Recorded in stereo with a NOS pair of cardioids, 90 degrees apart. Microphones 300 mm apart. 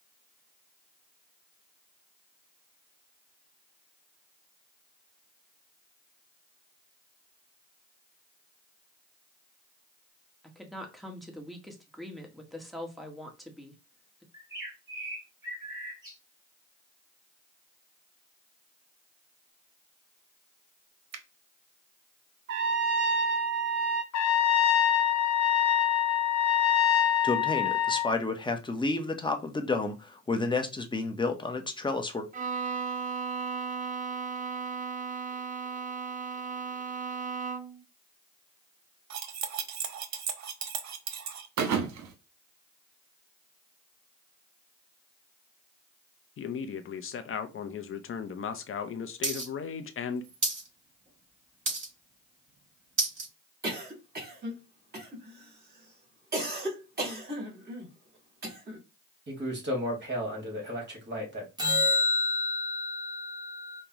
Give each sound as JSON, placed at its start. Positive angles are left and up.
{"t": 10.4, "sound": "a woman speaking", "azimuth_deg": 0, "distance_m": 1.2}
{"t": 14.3, "sound": "a bird", "azimuth_deg": -10, "distance_m": 2.5}
{"t": 21.1, "sound": "a finger snap", "azimuth_deg": -60, "distance_m": 0.8}
{"t": 22.5, "sound": "a trumpet", "azimuth_deg": -40, "distance_m": 2.0}
{"t": 24.1, "sound": "a trumpet", "azimuth_deg": 65, "distance_m": 0.6}
{"t": 27.2, "sound": "a man speaking", "azimuth_deg": 15, "distance_m": 0.9}
{"t": 32.3, "sound": "a violin", "azimuth_deg": -25, "distance_m": 0.5}
{"t": 39.1, "sound": "cutlery clinking", "azimuth_deg": -65, "distance_m": 0.8}
{"t": 41.6, "sound": "a thud", "azimuth_deg": -70, "distance_m": 1.0}
{"t": 46.4, "sound": "a man speaking", "azimuth_deg": 45, "distance_m": 0.7}
{"t": 49.2, "sound": "a dropped coin", "azimuth_deg": -40, "distance_m": 3.5}
{"t": 53.6, "sound": "a cough", "azimuth_deg": -30, "distance_m": 3.0}
{"t": 59.3, "sound": "a man speaking", "azimuth_deg": -35, "distance_m": 2.0}
{"t": 61.6, "sound": "a bell", "azimuth_deg": -15, "distance_m": 1.4}